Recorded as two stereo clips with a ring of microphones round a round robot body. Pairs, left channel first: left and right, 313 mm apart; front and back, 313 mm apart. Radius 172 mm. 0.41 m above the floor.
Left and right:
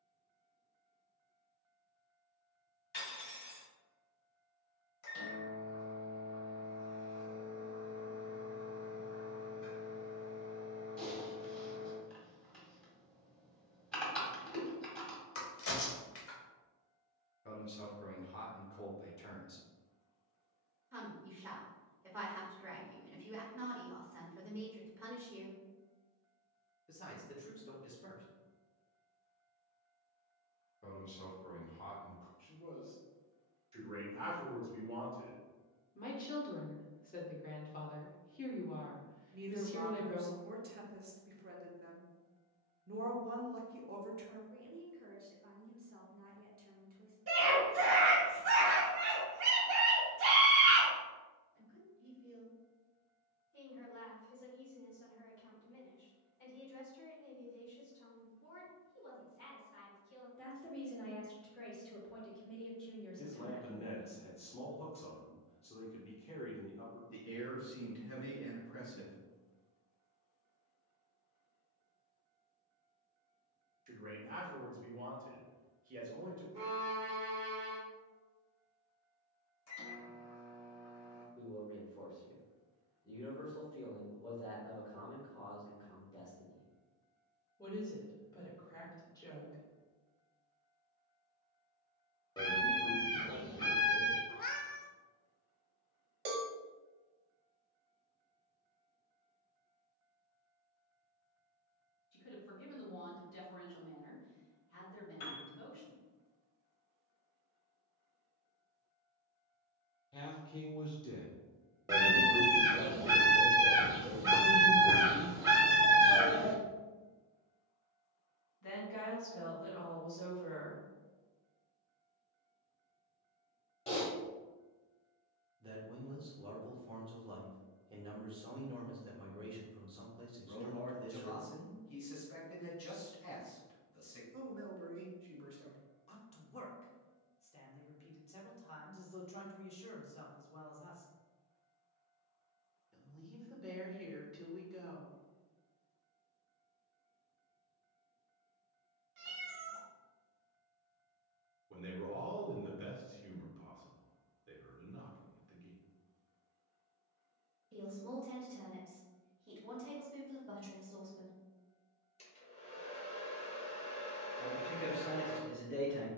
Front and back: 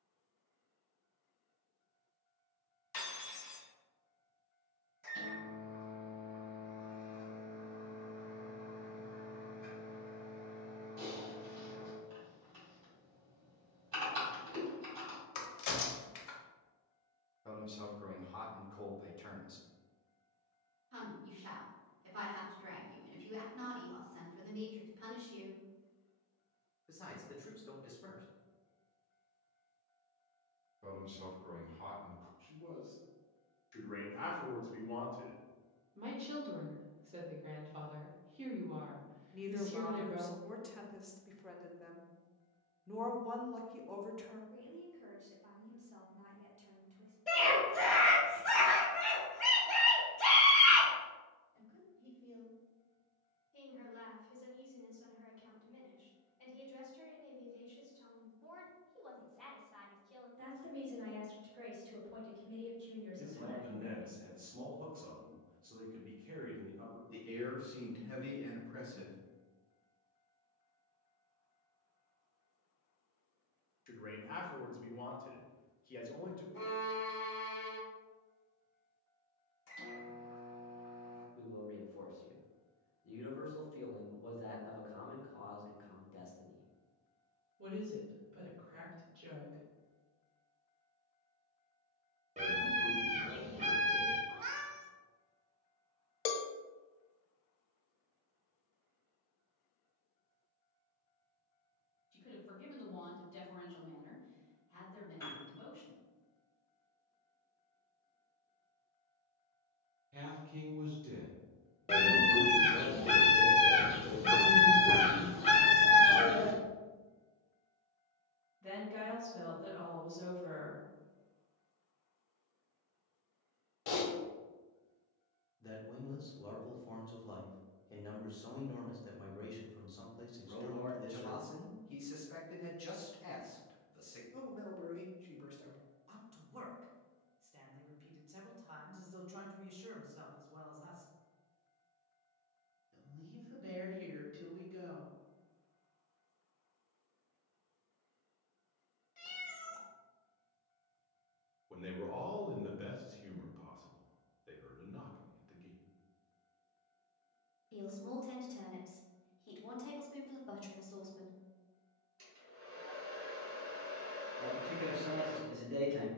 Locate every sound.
2.9 s cutlery clinking: 30° left, 1.7 m
5.0 s a microwave: 115° left, 1.5 m
11.0 s typing on a keyboard: straight behind, 1.9 m
15.3 s a crack: 40° left, 0.7 m
17.4 s a man speaking: 65° left, 1.1 m
20.9 s a woman speaking: 170° right, 1.8 m
26.9 s a man speaking: 70° left, 1.1 m
30.8 s a man speaking: 130° left, 1.5 m
32.4 s a man speaking: 145° left, 1.2 m
33.7 s a man speaking: 25° right, 1.6 m
36.0 s a woman speaking: 125° left, 1.0 m
39.3 s a woman speaking: 90° right, 0.8 m
44.5 s a woman speaking: 130° right, 1.0 m
47.3 s a scream: 85° right, 1.0 m
51.5 s a woman speaking: 55° right, 1.7 m
53.5 s a woman speaking: 55° left, 1.6 m
58.4 s a woman speaking: 90° left, 1.8 m
60.4 s a woman speaking: 175° left, 1.5 m
63.2 s a man speaking: 145° left, 1.0 m
67.1 s a man speaking: 45° left, 1.8 m
73.9 s a man speaking: 40° right, 1.0 m
76.5 s a violin: 30° right, 1.6 m
79.7 s a microwave: 50° left, 1.7 m
81.3 s a man speaking: 20° left, 1.0 m
87.6 s a woman speaking: 165° left, 1.9 m
92.4 s a scream: 150° left, 1.2 m
94.3 s a cat meowing: 150° left, 0.6 m
96.2 s a cowbell: 25° right, 0.6 m
102.1 s a woman speaking: 70° left, 1.9 m
105.2 s a piano: 80° left, 1.4 m
110.1 s a man speaking: 150° left, 0.8 m
111.9 s a scream: 25° right, 0.8 m
118.6 s a woman speaking: 100° left, 2.0 m
123.9 s typing on a keyboard: 15° left, 1.1 m
125.6 s a man speaking: 55° right, 0.9 m
130.4 s a man speaking: 45° left, 1.5 m
134.3 s a man speaking: 60° right, 1.1 m
136.1 s a man speaking: 135° left, 0.9 m
142.9 s a woman speaking: 175° right, 1.4 m
149.2 s a cat meowing: 65° right, 1.0 m
151.7 s a man speaking: 90° right, 1.2 m
157.7 s a woman speaking: 20° right, 1.1 m
162.2 s a hair dryer: 155° left, 1.2 m
164.4 s a man speaking: 130° left, 1.3 m